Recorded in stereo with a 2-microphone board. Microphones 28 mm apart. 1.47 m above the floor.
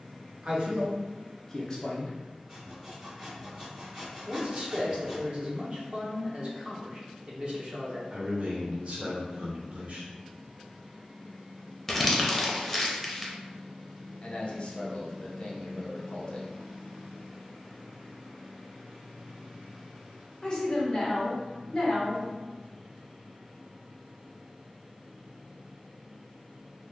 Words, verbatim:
"I feel," he explained. One suspects that there is as much fun as accomplished in Mister Shaw's effort. I remained in silent contemplation. And as he struggled, the thing came over, halting. I see them now. Now.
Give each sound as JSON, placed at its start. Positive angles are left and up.
{"t": 0.4, "sound": "a man speaking", "side_deg": -40, "distance_m": 0.8}
{"t": 2.5, "sound": "sawing", "side_deg": -15, "distance_m": 1.9}
{"t": 4.2, "sound": "a man speaking", "side_deg": -35, "distance_m": 0.9}
{"t": 8.1, "sound": "a man speaking", "side_deg": -50, "distance_m": 0.9}
{"t": 11.9, "sound": "crumpling", "side_deg": 5, "distance_m": 0.6}
{"t": 14.2, "sound": "a man speaking", "side_deg": 45, "distance_m": 0.6}
{"t": 20.4, "sound": "a woman speaking", "side_deg": 30, "distance_m": 1.0}